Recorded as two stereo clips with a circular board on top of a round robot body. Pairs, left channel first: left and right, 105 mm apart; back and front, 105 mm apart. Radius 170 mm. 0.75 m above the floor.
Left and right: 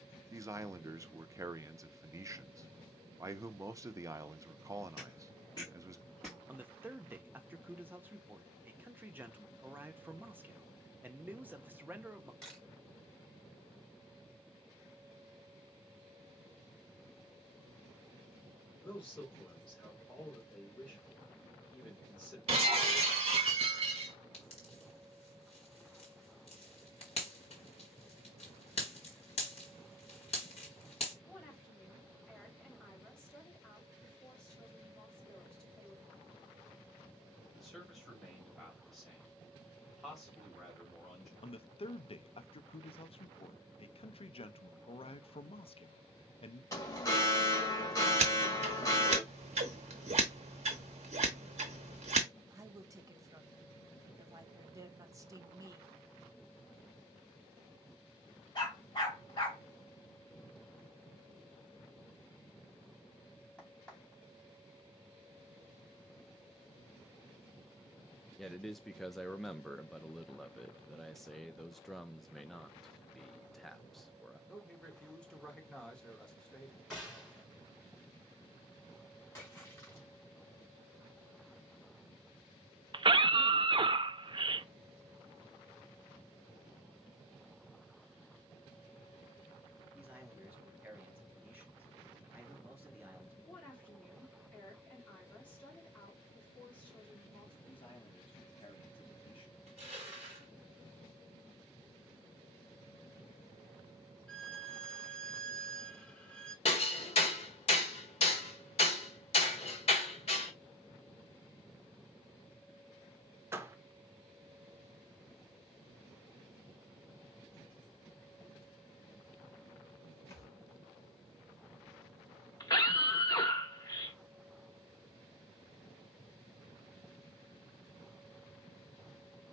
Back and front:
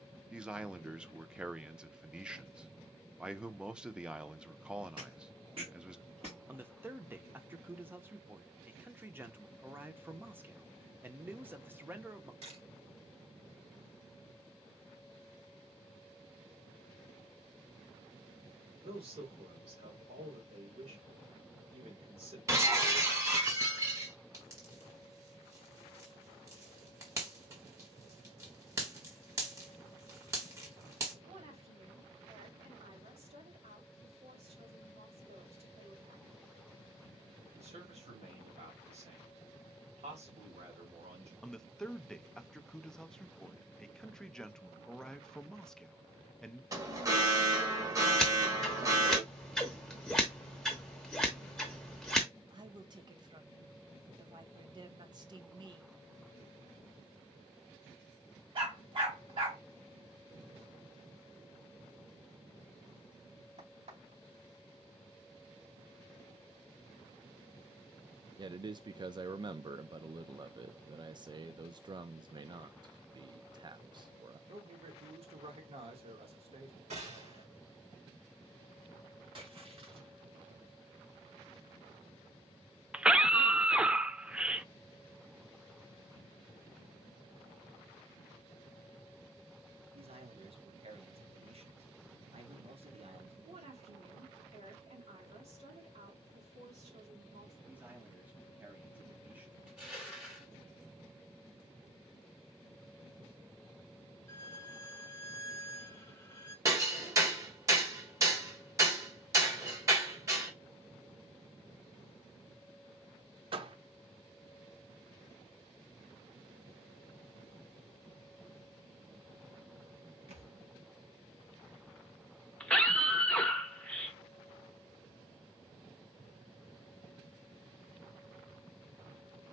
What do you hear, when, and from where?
0.3 s a man speaking: 75° right, 0.7 m
5.0 s footsteps: 45° left, 1.3 m; by 6.4 s 15° right, 0.7 m
6.5 s a man speaking: 45° right, 0.9 m
12.4 s a camera shutter: 5° left, 2.5 m
18.8 s a man speaking: 10° left, 2.5 m
22.5 s breaking glass: 60° right, 0.8 m
24.3 s a pop: 65° left, 1.1 m
31.2 s a woman speaking: 5° left, 2.5 m
37.6 s a man speaking: straight ahead, 1.9 m
41.4 s a man speaking: 95° left, 0.6 m
46.7 s an alarm: 45° left, 1.8 m
48.2 s scissors: 95° right, 0.6 m
52.5 s a woman speaking: 40° right, 1.0 m
58.5 s a dog barking: 40° left, 1.1 m
63.6 s a crack: 5° left, 3 m
68.4 s a man speaking: straight ahead, 0.5 m
74.5 s a man speaking: 10° left, 1.3 m
76.9 s a gunshot: straight ahead, 3 m
79.3 s a splash: 25° left, 2.5 m
82.9 s a scream: 75° right, 0.7 m
89.9 s a man speaking: 15° right, 2.0 m
93.4 s a woman speaking: 10° left, 2 m
97.7 s a man speaking: 65° left, 1.5 m
99.7 s crushing: 85° right, 0.6 m
104.3 s a violin: 150° left, 1.1 m
106.7 s hammering: 65° left, 0.9 m
113.5 s a door slam: 25° right, 0.8 m
120.3 s a thud: 30° left, 1.1 m
122.6 s a scream: 110° left, 1.2 m